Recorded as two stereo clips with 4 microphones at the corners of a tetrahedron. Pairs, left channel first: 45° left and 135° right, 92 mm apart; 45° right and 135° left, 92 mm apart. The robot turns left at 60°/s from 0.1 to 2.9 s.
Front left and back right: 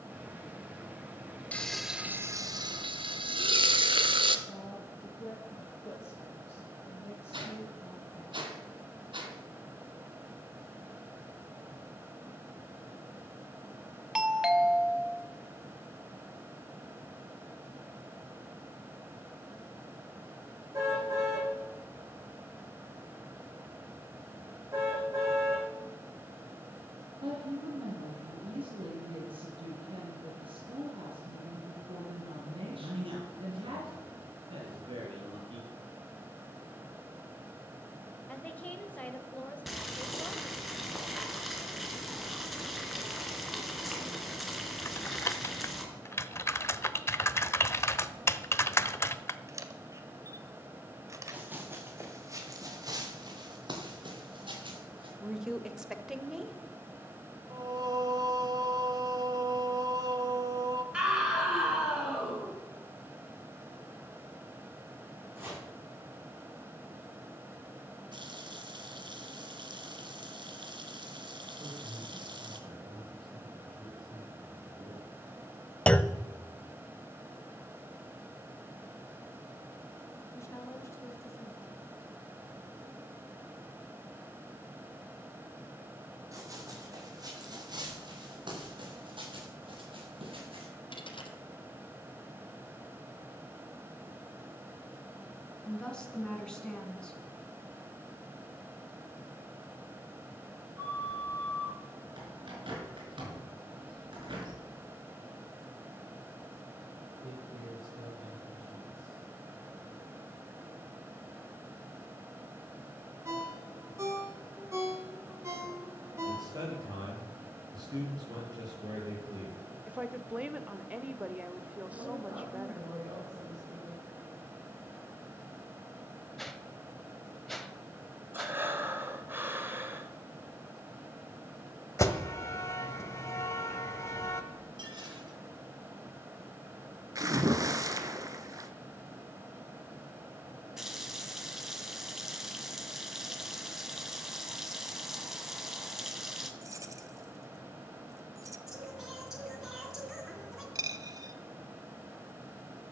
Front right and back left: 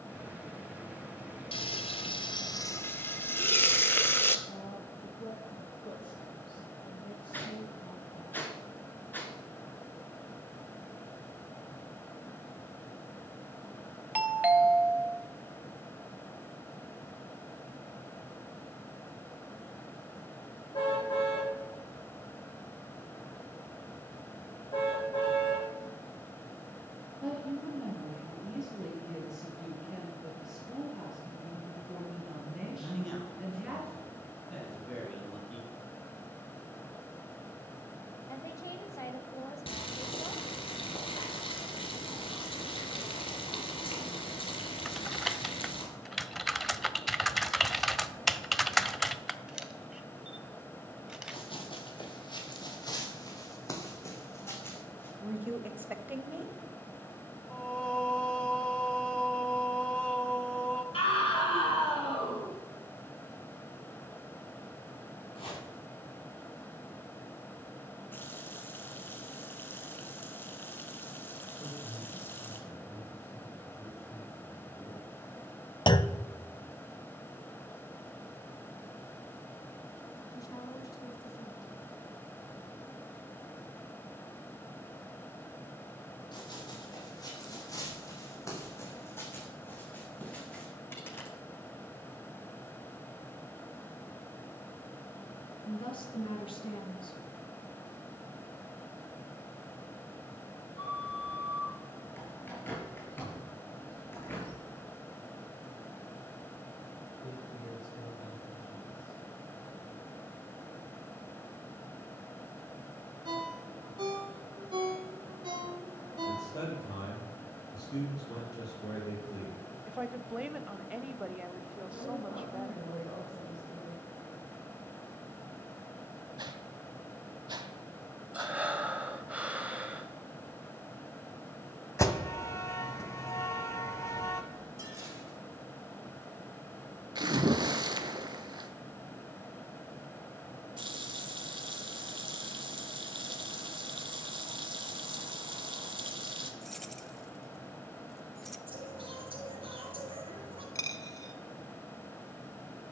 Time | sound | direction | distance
1.5 | frying | 30° right | 1.0 m
4.5 | a woman speaking | 15° right | 7 m
7.3 | a whoosh | 115° right | 2.5 m
14.2 | a doorbell | 160° left | 1.6 m
20.7 | a car horn | 80° right | 8 m
27.2 | a woman speaking | 140° right | 5 m
32.8 | a man speaking | 125° right | 6.5 m
38.3 | a woman speaking | 20° right | 1.8 m
39.7 | boiling | 45° right | 3 m
44.9 | typing on a keyboard | 40° left | 0.8 m
49.5 | a camera shutter | 150° right | 1.4 m
51.3 | running footsteps | 60° right | 3 m
55.2 | a woman speaking | 155° left | 1.3 m
57.5 | singing | 120° right | 1.1 m
60.9 | a scream | 55° right | 7 m
65.3 | chopping | 70° right | 8 m
68.1 | a running tap | 110° right | 2.0 m
71.6 | a man speaking | 105° right | 7 m
75.9 | a clunk | 30° right | 0.7 m
80.3 | a woman speaking | 10° right | 2 m
86.3 | running footsteps | 80° right | 6 m
90.9 | a dropped coin | 20° left | 1.9 m
95.7 | a woman speaking | 35° right | 4 m
100.8 | a flute | 80° right | 7.5 m
102.2 | a bird | 110° right | 6 m
107.2 | a man speaking | 85° right | 8.5 m
113.2 | a ringtone | 170° left | 3 m
116.2 | a man speaking | 90° right | 8 m
119.9 | a woman speaking | 175° right | 1.0 m
121.9 | a woman speaking | 85° right | 5.5 m
126.4 | a whoosh | 135° left | 1.3 m
128.3 | breathing | 170° right | 1.3 m
132.0 | an alarm | straight ahead | 1.7 m
134.8 | dishes clattering | 165° right | 5.5 m
137.2 | a splash | 175° left | 1.2 m
140.8 | a running tap | 140° left | 1.9 m
146.6 | keys jangling | 130° right | 1.0 m
148.7 | singing | 140° left | 4 m
150.8 | a dropped coin | 90° right | 1.0 m